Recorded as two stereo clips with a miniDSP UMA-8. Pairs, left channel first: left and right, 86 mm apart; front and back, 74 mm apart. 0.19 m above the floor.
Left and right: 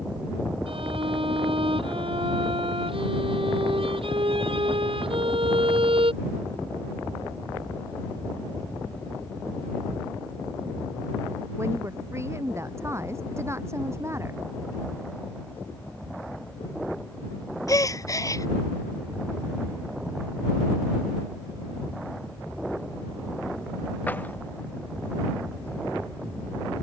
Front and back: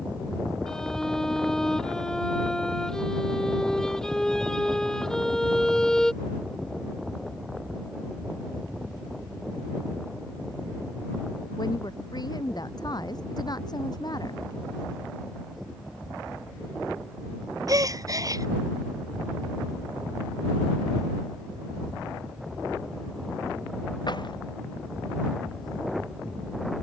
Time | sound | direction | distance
0.7 | a violin | 85° right | ?
11.6 | a woman speaking | 30° right | ?
17.7 | a gasp | 140° left | ?
24.1 | keys jangling | 20° left | ?